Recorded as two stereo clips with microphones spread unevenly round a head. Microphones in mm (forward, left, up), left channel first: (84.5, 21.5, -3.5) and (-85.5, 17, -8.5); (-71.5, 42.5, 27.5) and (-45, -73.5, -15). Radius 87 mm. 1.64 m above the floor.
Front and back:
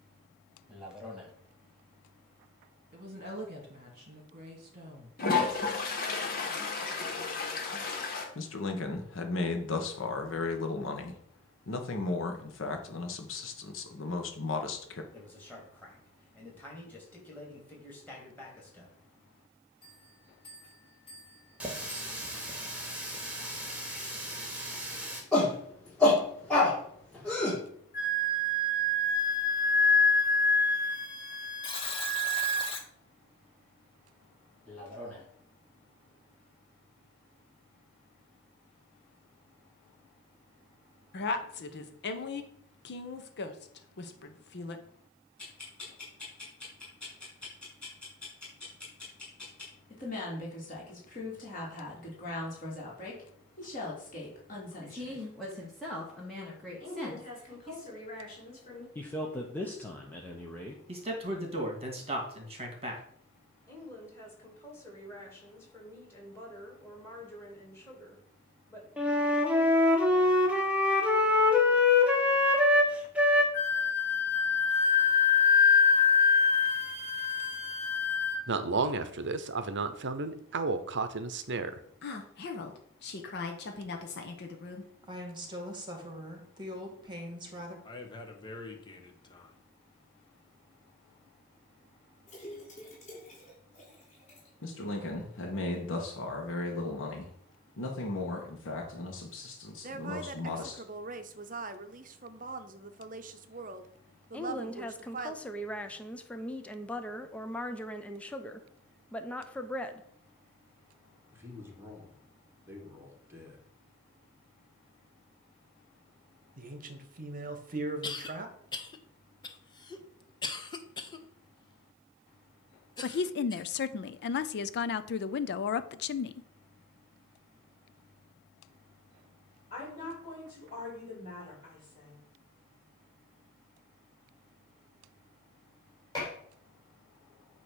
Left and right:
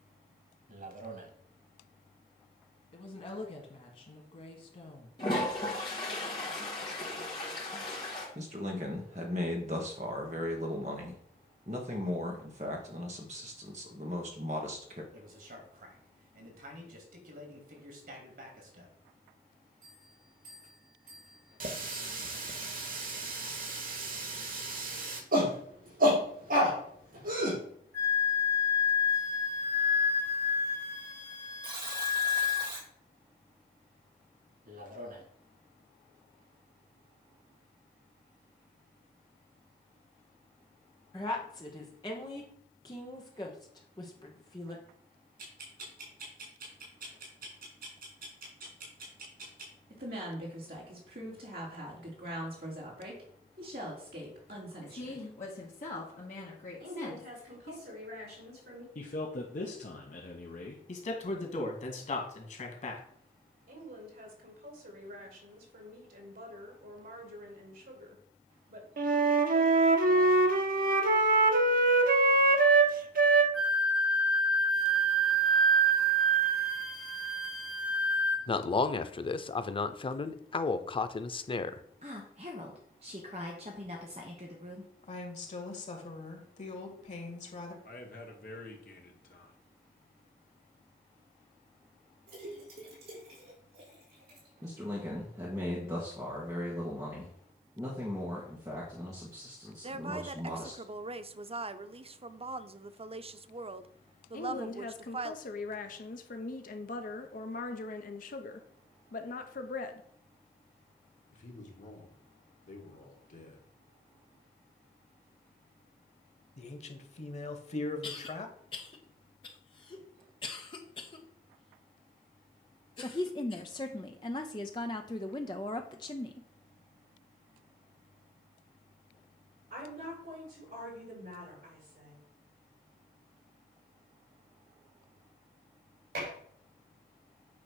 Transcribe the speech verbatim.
Ladrona. It was an elegant mansion of gray stone. Mister Lincoln had made thus far very little money. Nothing more, in fact, than a subsistence of the most modest care. There was a sharp crack, and a tiny gesticulating figure staggered back a step. Ladrona. Perhaps it is Emily King's ghost, whispered Felix. If the man Bickersdyke is proved to have had good grounds for his outbreak, he shall escape uncensored. He was himself a man of great sense. As compulsory rations for me. He felt that this time, at any rate. He stepped toward the door, then stopped and shrank back. England has compulsory rations for meat and butter, or margarine and sugar, but... Not long after this, Avenant found an owl caught in a snare. Ah, Harold, she cried, jumping up as I entered the room. I am still a sufferer. The old pains rather... I have had a variegated time. Mister Lincoln had made, thus far, very little money. Nothing more, in fact, than a subsistence of the most modest... Thereby that execrable race was I, released from bonds of the fallacious world. England has compulsory rations for meat and butter, or margarine and sugar, but not for bread. If he was wrong, they were all dead. The ancient female fear of the trap? But he's in there, certainly, unless he has gone out through the window or up the chimney. I'm not going to argue the matter, I say.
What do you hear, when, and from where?
0.7 s a man speaking: 90° right, 1.9 m
2.9 s a woman speaking: 130° left, 2.0 m
5.2 s a toilet flushing: 40° left, 1.7 m
8.3 s a man speaking: 25° right, 1.3 m
15.1 s a man speaking: 80° right, 2.5 m
19.8 s a bell: 65° right, 4.5 m
21.6 s a running tap: 95° right, 1.4 m
25.3 s a shout: 80° right, 4.5 m
27.9 s a flute: 45° right, 2 m
31.6 s a buzzer: 5° right, 1.2 m
34.6 s a man speaking: 80° right, 4.5 m
41.1 s a woman speaking: 30° left, 1.1 m
45.4 s ticking: 85° right, 3.5 m
49.9 s a woman speaking: 50° right, 3 m
54.8 s a woman speaking: 90° left, 1.5 m
56.8 s a woman speaking: 55° right, 5 m
59.0 s a man speaking: 80° left, 0.9 m
60.9 s a man speaking: 125° left, 2 m
63.7 s a woman speaking: 75° right, 2 m
69.0 s a flute: 95° right, 0.8 m
73.5 s a flute: 80° left, 1.8 m
78.5 s a man speaking: 155° left, 0.7 m
82.0 s a woman speaking: 15° right, 0.9 m
85.0 s a woman speaking: 115° left, 2 m
87.8 s a man speaking: 70° left, 1.3 m
92.3 s a splash: 55° right, 3.5 m
94.6 s a man speaking: straight ahead, 1.3 m
99.8 s a woman speaking: 125° right, 0.6 m
104.3 s a woman speaking: 85° left, 0.7 m
111.3 s a man speaking: 105° left, 2.0 m
116.6 s a man speaking: 135° left, 1.3 m
118.0 s a cough: 65° left, 1.0 m
123.0 s a woman speaking: 35° left, 0.5 m
129.7 s a woman speaking: 55° right, 4.5 m
136.2 s dishes clattering: 70° right, 3.5 m